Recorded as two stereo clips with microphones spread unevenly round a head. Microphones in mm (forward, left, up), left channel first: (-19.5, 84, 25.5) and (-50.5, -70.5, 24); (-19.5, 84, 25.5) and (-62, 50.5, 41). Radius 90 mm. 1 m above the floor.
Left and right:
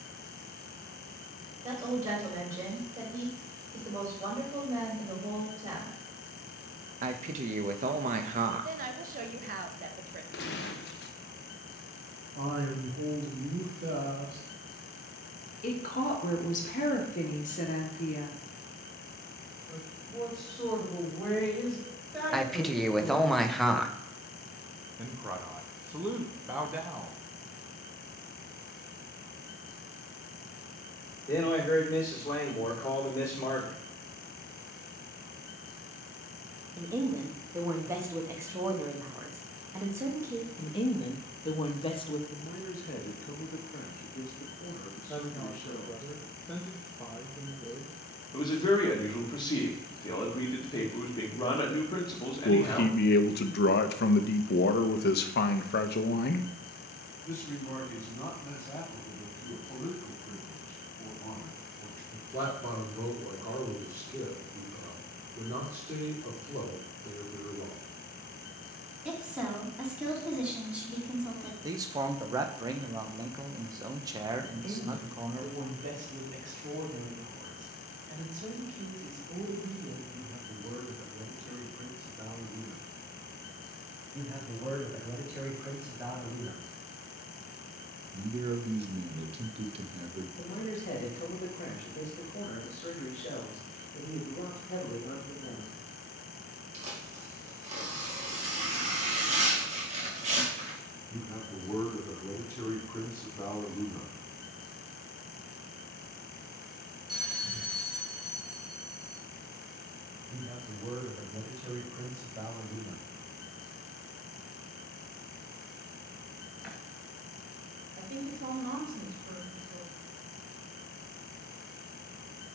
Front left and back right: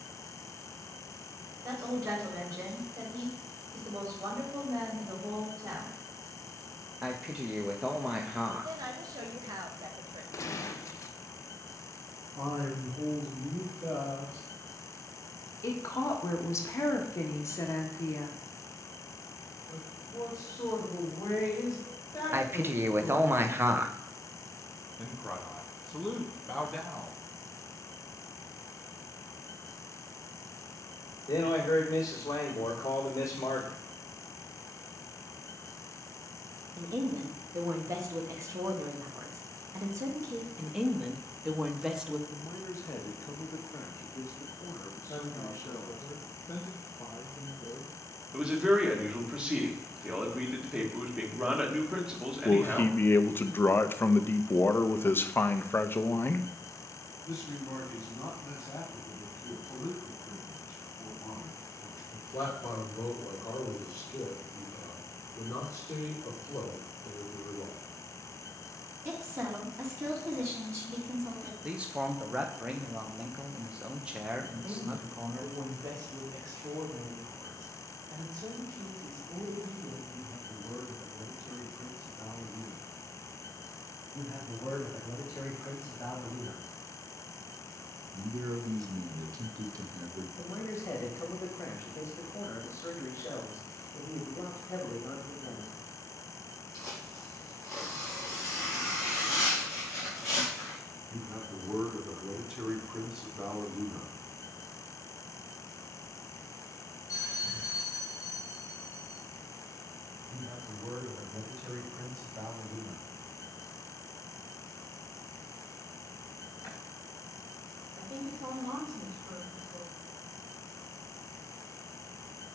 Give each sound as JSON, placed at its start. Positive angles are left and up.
{"t": 1.6, "sound": "a woman speaking", "azimuth_deg": -170, "distance_m": 3.5}
{"t": 7.0, "sound": "a man speaking", "azimuth_deg": -55, "distance_m": 0.6}
{"t": 8.6, "sound": "a woman speaking", "azimuth_deg": -125, "distance_m": 1.0}
{"t": 10.3, "sound": "a gunshot", "azimuth_deg": 70, "distance_m": 0.6}
{"t": 12.3, "sound": "a man speaking", "azimuth_deg": -75, "distance_m": 1.8}
{"t": 15.6, "sound": "a woman speaking", "azimuth_deg": 35, "distance_m": 1.3}
{"t": 19.7, "sound": "a woman speaking", "azimuth_deg": -10, "distance_m": 2.5}
{"t": 22.3, "sound": "a man speaking", "azimuth_deg": 170, "distance_m": 0.8}
{"t": 25.0, "sound": "a man speaking", "azimuth_deg": -30, "distance_m": 0.8}
{"t": 31.3, "sound": "a man speaking", "azimuth_deg": 5, "distance_m": 2.5}
{"t": 36.8, "sound": "a woman speaking", "azimuth_deg": -175, "distance_m": 1.4}
{"t": 40.6, "sound": "a woman speaking", "azimuth_deg": 135, "distance_m": 1.2}
{"t": 42.3, "sound": "a man speaking", "azimuth_deg": 40, "distance_m": 1.1}
{"t": 45.1, "sound": "a woman speaking", "azimuth_deg": -5, "distance_m": 0.9}
{"t": 48.3, "sound": "a man speaking", "azimuth_deg": 140, "distance_m": 1.5}
{"t": 52.5, "sound": "a man speaking", "azimuth_deg": 75, "distance_m": 0.7}
{"t": 57.2, "sound": "a man speaking", "azimuth_deg": 0, "distance_m": 2.5}
{"t": 62.1, "sound": "a man speaking", "azimuth_deg": -25, "distance_m": 2.5}
{"t": 69.0, "sound": "a woman speaking", "azimuth_deg": 175, "distance_m": 3.0}
{"t": 71.6, "sound": "a man speaking", "azimuth_deg": -60, "distance_m": 0.7}
{"t": 74.5, "sound": "a woman speaking", "azimuth_deg": -145, "distance_m": 2.0}
{"t": 80.1, "sound": "a man speaking", "azimuth_deg": -30, "distance_m": 2.0}
{"t": 84.1, "sound": "a man speaking", "azimuth_deg": -20, "distance_m": 2.5}
{"t": 88.1, "sound": "a man speaking", "azimuth_deg": -150, "distance_m": 0.9}
{"t": 90.3, "sound": "a man speaking", "azimuth_deg": 35, "distance_m": 1.8}
{"t": 96.7, "sound": "tearing paper", "azimuth_deg": -50, "distance_m": 1.9}
{"t": 101.1, "sound": "a man speaking", "azimuth_deg": 150, "distance_m": 3.0}
{"t": 107.1, "sound": "a bell", "azimuth_deg": -15, "distance_m": 1.5}
{"t": 110.3, "sound": "a man speaking", "azimuth_deg": -165, "distance_m": 3.5}
{"t": 116.6, "sound": "a running tap", "azimuth_deg": -15, "distance_m": 2.5}
{"t": 118.0, "sound": "a woman speaking", "azimuth_deg": -125, "distance_m": 1.9}